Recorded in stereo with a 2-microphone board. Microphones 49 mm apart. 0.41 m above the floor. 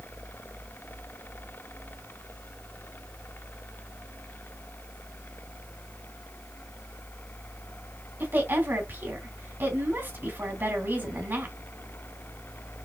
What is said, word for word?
If they ever appear, it must be for a better reason than that.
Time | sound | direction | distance
8.2 | a woman speaking | 50° right (ahead or behind) | 2 m